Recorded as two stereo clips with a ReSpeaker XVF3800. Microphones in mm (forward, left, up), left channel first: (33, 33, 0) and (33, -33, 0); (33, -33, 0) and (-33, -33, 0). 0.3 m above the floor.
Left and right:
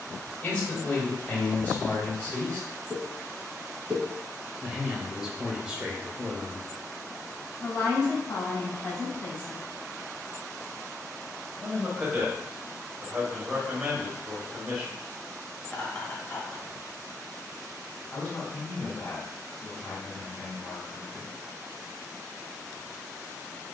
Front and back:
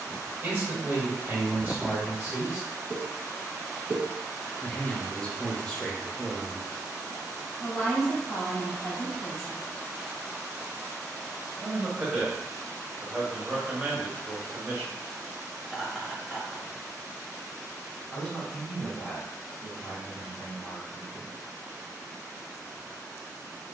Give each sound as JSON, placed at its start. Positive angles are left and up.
{"t": 0.4, "sound": "a man speaking", "azimuth_deg": 135, "distance_m": 1.9}
{"t": 2.9, "sound": "a pop", "azimuth_deg": -125, "distance_m": 1.2}
{"t": 4.6, "sound": "a man speaking", "azimuth_deg": -40, "distance_m": 0.9}
{"t": 7.6, "sound": "a woman speaking", "azimuth_deg": 80, "distance_m": 1.9}
{"t": 11.6, "sound": "a man speaking", "azimuth_deg": -135, "distance_m": 0.9}
{"t": 15.6, "sound": "laughter", "azimuth_deg": 90, "distance_m": 1.0}
{"t": 18.1, "sound": "a man speaking", "azimuth_deg": 100, "distance_m": 1.6}